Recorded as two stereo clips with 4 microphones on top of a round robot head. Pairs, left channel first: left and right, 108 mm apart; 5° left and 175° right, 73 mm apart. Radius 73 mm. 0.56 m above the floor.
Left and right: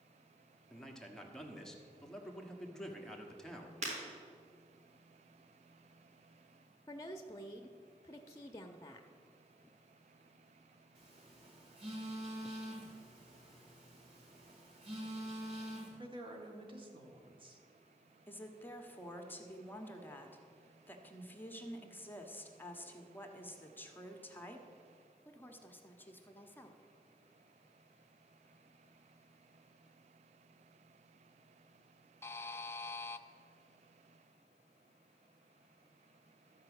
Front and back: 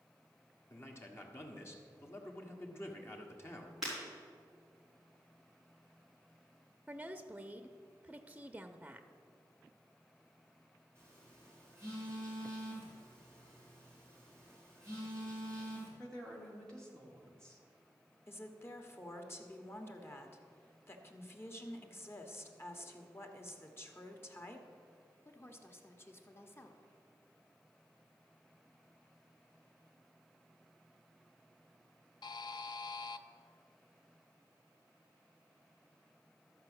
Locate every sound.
0.7 s a man speaking: 10° left, 1.5 m
3.8 s breaking glass: 90° right, 4.5 m
6.9 s a woman speaking: 120° left, 0.7 m
10.9 s a phone buzzing: 70° right, 3.5 m
16.0 s a woman speaking: 80° right, 1.7 m
18.3 s a woman speaking: 30° left, 1.3 m
25.2 s a woman speaking: 30° left, 1.1 m
32.2 s a buzzer: 20° left, 0.5 m